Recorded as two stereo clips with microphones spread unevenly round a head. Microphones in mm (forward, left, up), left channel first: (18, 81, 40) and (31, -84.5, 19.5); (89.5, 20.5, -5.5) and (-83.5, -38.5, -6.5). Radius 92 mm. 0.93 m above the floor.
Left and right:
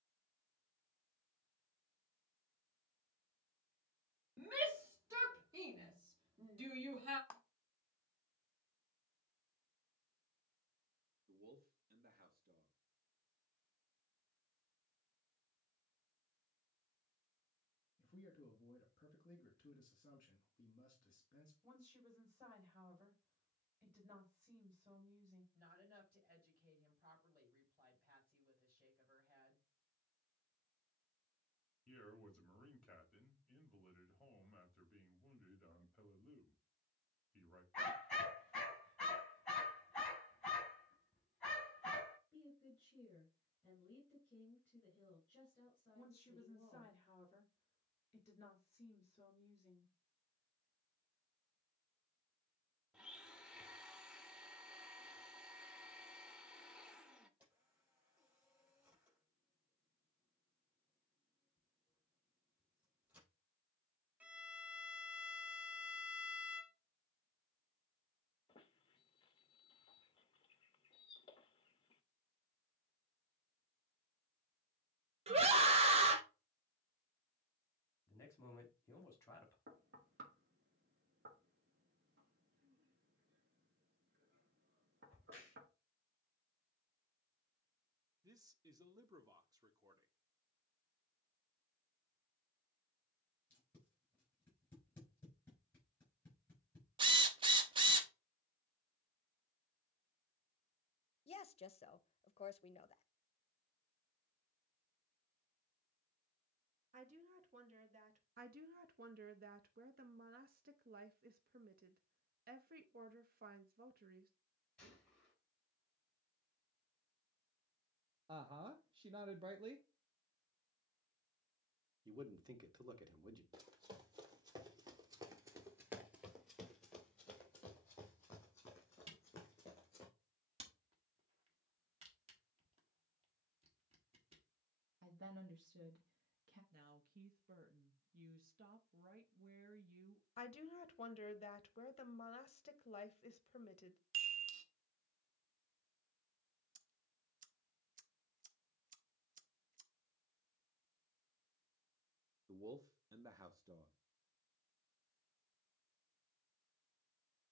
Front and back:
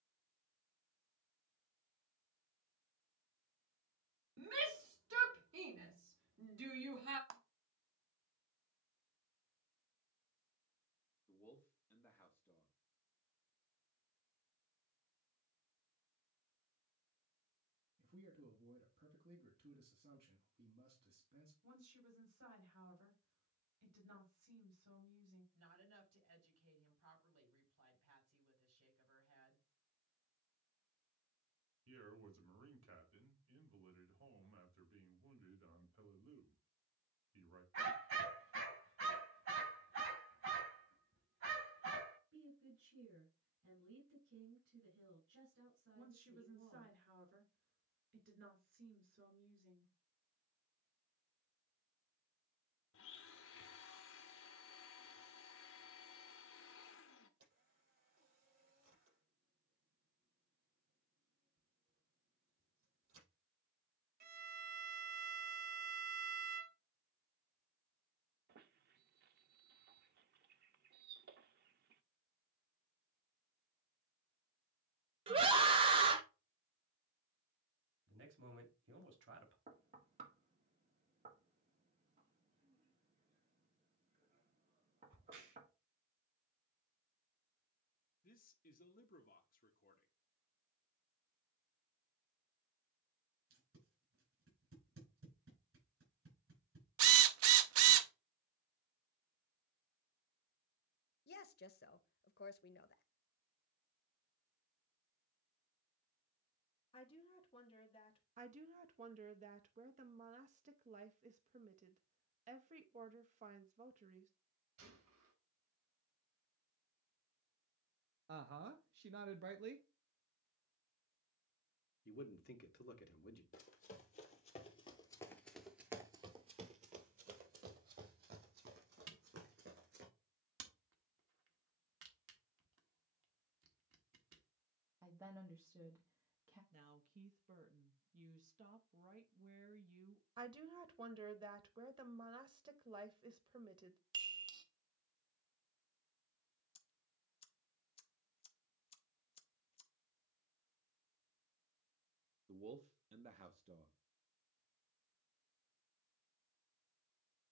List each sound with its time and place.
4.4 s a shout: 165° right, 3 m; by 7.2 s 130° right, 2.5 m
7.3 s a clap: straight behind, 0.7 m
11.3 s a man speaking: 60° right, 1.9 m
18.0 s a man speaking: 160° left, 1.8 m
21.6 s a woman speaking: 165° right, 5 m
25.5 s a woman speaking: 165° right, 5.5 m
31.9 s a man speaking: 175° right, 2.5 m
37.7 s a dog barking: straight behind, 3.5 m
42.3 s a woman speaking: 175° left, 4 m
46.0 s a woman speaking: 170° left, 3 m
52.9 s a blender: straight ahead, 0.9 m
57.4 s a camera shutter: 165° right, 6 m
64.2 s a violin: 160° right, 0.8 m
68.5 s a squeak: 160° left, 0.6 m
75.3 s a scream: 110° right, 0.7 m
78.1 s a man speaking: 170° left, 1.8 m
79.7 s knocking: 110° right, 1.8 m
85.1 s a crack: 175° left, 3.5 m
88.2 s a man speaking: 20° right, 1.0 m
93.5 s tape being pulled: 175° left, 5 m
97.0 s a drill: 150° right, 0.7 m
101.3 s a woman speaking: 40° left, 0.6 m
106.9 s a woman speaking: 45° right, 1.4 m
108.4 s a woman speaking: 110° right, 0.7 m
114.8 s a gunshot: straight behind, 3 m
118.3 s a woman speaking: 140° right, 0.6 m
122.0 s a man speaking: 20° right, 1.2 m
123.5 s running footsteps: 20° right, 1.7 m; by 130.1 s 165° left, 3 m
129.1 s a camera shutter: 145° right, 1.6 m
135.0 s a woman speaking: 85° right, 1.3 m
136.7 s a woman speaking: 115° right, 0.9 m
140.4 s a woman speaking: 140° left, 0.8 m
144.1 s a chime: 95° right, 0.8 m
146.8 s ticking: 45° right, 0.6 m
152.5 s a man speaking: 135° right, 0.6 m